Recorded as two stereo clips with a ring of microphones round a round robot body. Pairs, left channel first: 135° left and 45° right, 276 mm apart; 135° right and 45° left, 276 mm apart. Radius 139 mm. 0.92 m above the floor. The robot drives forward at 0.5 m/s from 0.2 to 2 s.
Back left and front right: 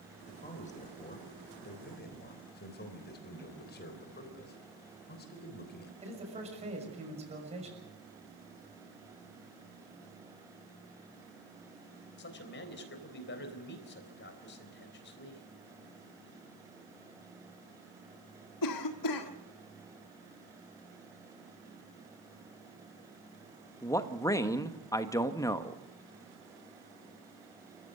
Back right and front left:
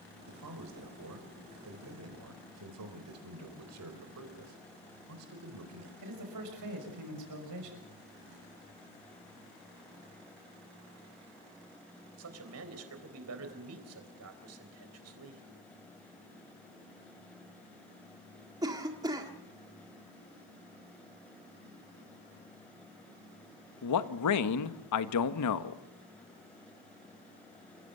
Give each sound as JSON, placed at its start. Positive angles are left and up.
{"t": 0.3, "sound": "a man speaking", "azimuth_deg": 70, "distance_m": 4.5}
{"t": 6.0, "sound": "a man speaking", "azimuth_deg": 25, "distance_m": 6.5}
{"t": 12.2, "sound": "a man speaking", "azimuth_deg": 85, "distance_m": 3.5}
{"t": 18.6, "sound": "a cough", "azimuth_deg": 120, "distance_m": 1.7}
{"t": 23.8, "sound": "a man speaking", "azimuth_deg": -145, "distance_m": 1.2}